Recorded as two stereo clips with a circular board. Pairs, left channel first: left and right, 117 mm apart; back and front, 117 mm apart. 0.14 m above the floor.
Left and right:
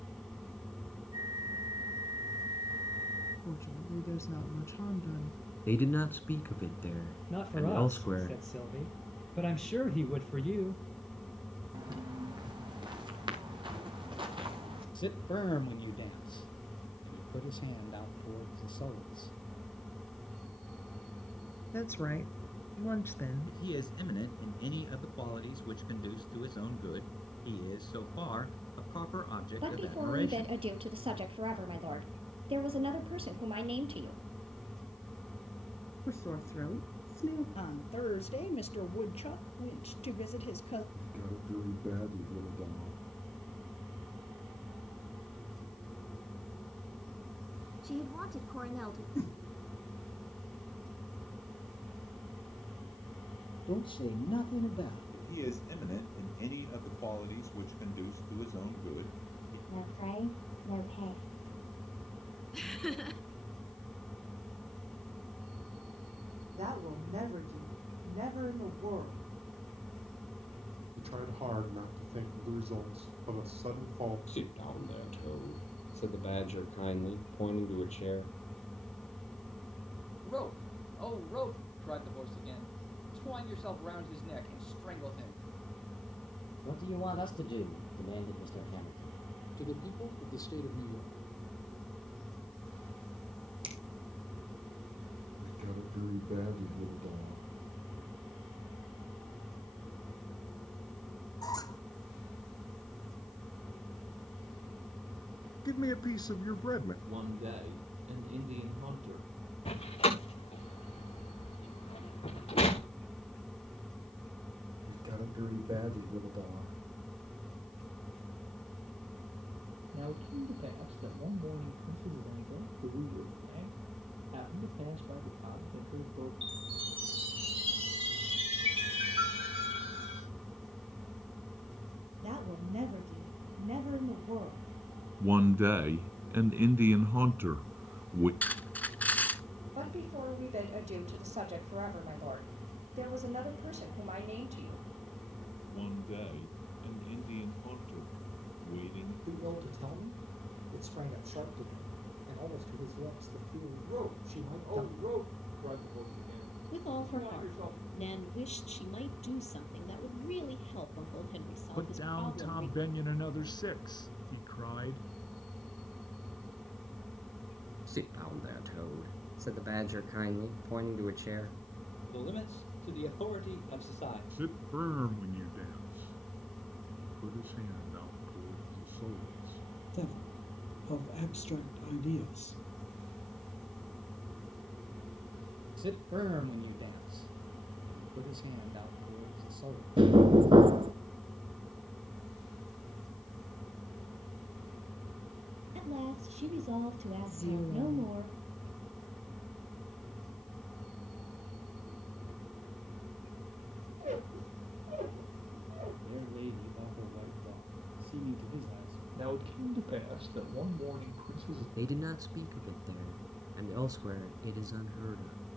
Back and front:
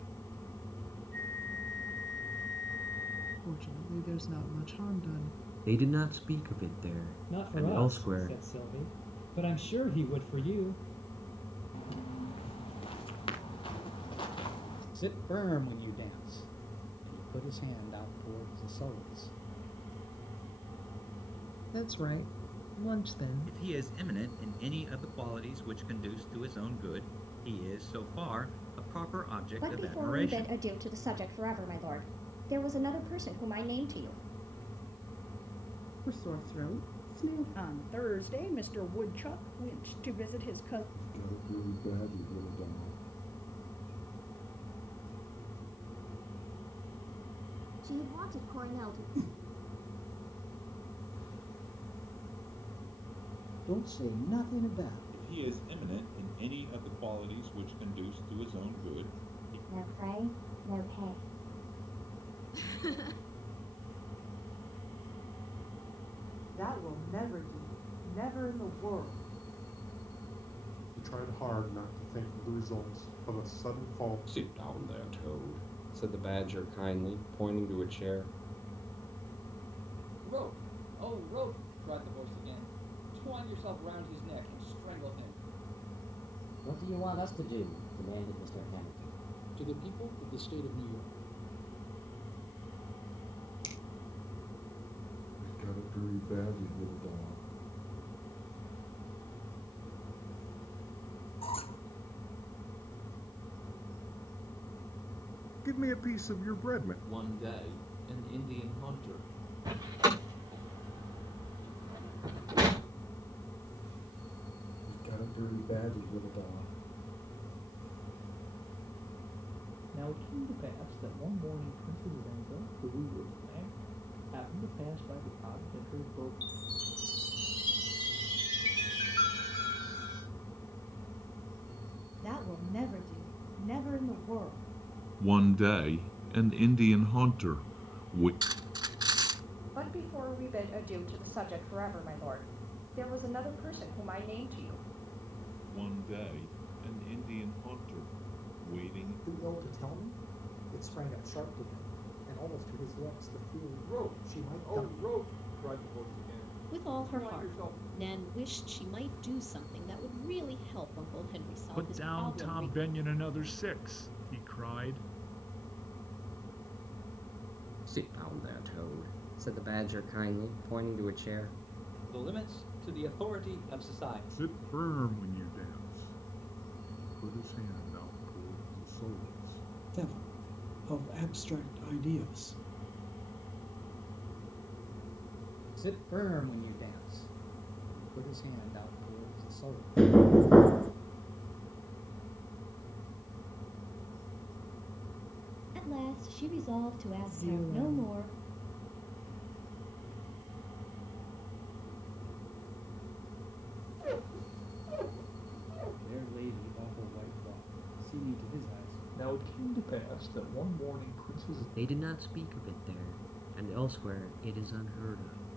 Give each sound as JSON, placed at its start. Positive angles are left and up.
{"t": 1.1, "sound": "a flute", "azimuth_deg": 95, "distance_m": 5.0}
{"t": 3.5, "sound": "a woman speaking", "azimuth_deg": 100, "distance_m": 1.6}
{"t": 5.7, "sound": "a man speaking", "azimuth_deg": 40, "distance_m": 1.4}
{"t": 7.3, "sound": "a man speaking", "azimuth_deg": 175, "distance_m": 3.0}
{"t": 11.7, "sound": "footsteps", "azimuth_deg": -145, "distance_m": 7.5}
{"t": 14.9, "sound": "a man speaking", "azimuth_deg": 135, "distance_m": 2.5}
{"t": 21.7, "sound": "a woman speaking", "azimuth_deg": 155, "distance_m": 1.9}
{"t": 23.5, "sound": "a man speaking", "azimuth_deg": 80, "distance_m": 1.8}
{"t": 29.6, "sound": "a woman speaking", "azimuth_deg": -60, "distance_m": 3.5}
{"t": 36.1, "sound": "a woman speaking", "azimuth_deg": 145, "distance_m": 1.5}
{"t": 37.5, "sound": "a woman speaking", "azimuth_deg": 105, "distance_m": 2.5}
{"t": 40.9, "sound": "a man speaking", "azimuth_deg": -170, "distance_m": 3.5}
{"t": 47.8, "sound": "a woman speaking", "azimuth_deg": -5, "distance_m": 1.5}
{"t": 49.1, "sound": "a whoosh", "azimuth_deg": 20, "distance_m": 6.5}
{"t": 53.7, "sound": "a man speaking", "azimuth_deg": 130, "distance_m": 4.0}
{"t": 55.1, "sound": "a man speaking", "azimuth_deg": 25, "distance_m": 4.0}
{"t": 59.7, "sound": "a woman speaking", "azimuth_deg": 55, "distance_m": 6.5}
{"t": 62.5, "sound": "laughter", "azimuth_deg": 175, "distance_m": 1.6}
{"t": 66.6, "sound": "a woman speaking", "azimuth_deg": -105, "distance_m": 7.0}
{"t": 71.0, "sound": "a man speaking", "azimuth_deg": -120, "distance_m": 6.0}
{"t": 74.3, "sound": "a man speaking", "azimuth_deg": 90, "distance_m": 5.5}
{"t": 80.2, "sound": "a man speaking", "azimuth_deg": 5, "distance_m": 5.0}
{"t": 86.7, "sound": "a man speaking", "azimuth_deg": 130, "distance_m": 3.0}
{"t": 89.6, "sound": "a man speaking", "azimuth_deg": 145, "distance_m": 4.5}
{"t": 93.6, "sound": "a finger snap", "azimuth_deg": -130, "distance_m": 7.5}
{"t": 95.4, "sound": "a man speaking", "azimuth_deg": -100, "distance_m": 9.5}
{"t": 101.4, "sound": "a squeak", "azimuth_deg": 145, "distance_m": 0.8}
{"t": 105.7, "sound": "a man speaking", "azimuth_deg": 125, "distance_m": 1.5}
{"t": 107.0, "sound": "a man speaking", "azimuth_deg": -90, "distance_m": 6.0}
{"t": 109.7, "sound": "a door slam", "azimuth_deg": 55, "distance_m": 8.5}
{"t": 114.9, "sound": "a man speaking", "azimuth_deg": -145, "distance_m": 9.5}
{"t": 119.9, "sound": "a man speaking", "azimuth_deg": -75, "distance_m": 4.0}
{"t": 126.4, "sound": "a chime", "azimuth_deg": -130, "distance_m": 10.0}
{"t": 132.2, "sound": "a woman speaking", "azimuth_deg": -95, "distance_m": 3.5}
{"t": 135.2, "sound": "a man speaking", "azimuth_deg": -75, "distance_m": 1.0}
{"t": 138.4, "sound": "cutlery clinking", "azimuth_deg": 20, "distance_m": 0.8}
{"t": 139.8, "sound": "a woman speaking", "azimuth_deg": -75, "distance_m": 6.5}
{"t": 145.7, "sound": "a man speaking", "azimuth_deg": 85, "distance_m": 3.0}
{"t": 149.2, "sound": "a man speaking", "azimuth_deg": -115, "distance_m": 6.5}
{"t": 153.8, "sound": "a man speaking", "azimuth_deg": -90, "distance_m": 7.0}
{"t": 156.7, "sound": "a woman speaking", "azimuth_deg": 90, "distance_m": 4.0}
{"t": 161.8, "sound": "a man speaking", "azimuth_deg": 95, "distance_m": 1.5}
{"t": 167.9, "sound": "a man speaking", "azimuth_deg": -40, "distance_m": 1.7}
{"t": 172.1, "sound": "a man speaking", "azimuth_deg": 80, "distance_m": 5.5}
{"t": 174.3, "sound": "a man speaking", "azimuth_deg": -150, "distance_m": 1.2}
{"t": 179.9, "sound": "a man speaking", "azimuth_deg": 90, "distance_m": 4.0}
{"t": 185.8, "sound": "a man speaking", "azimuth_deg": -130, "distance_m": 3.0}
{"t": 190.0, "sound": "knocking", "azimuth_deg": -100, "distance_m": 1.1}
{"t": 195.8, "sound": "a woman speaking", "azimuth_deg": -85, "distance_m": 3.5}
{"t": 197.3, "sound": "a woman speaking", "azimuth_deg": 110, "distance_m": 2.5}
{"t": 203.9, "sound": "a squeak", "azimuth_deg": -90, "distance_m": 6.5}
{"t": 206.1, "sound": "a man speaking", "azimuth_deg": -65, "distance_m": 3.5}
{"t": 209.2, "sound": "a man speaking", "azimuth_deg": -130, "distance_m": 4.5}
{"t": 211.8, "sound": "a man speaking", "azimuth_deg": -65, "distance_m": 1.5}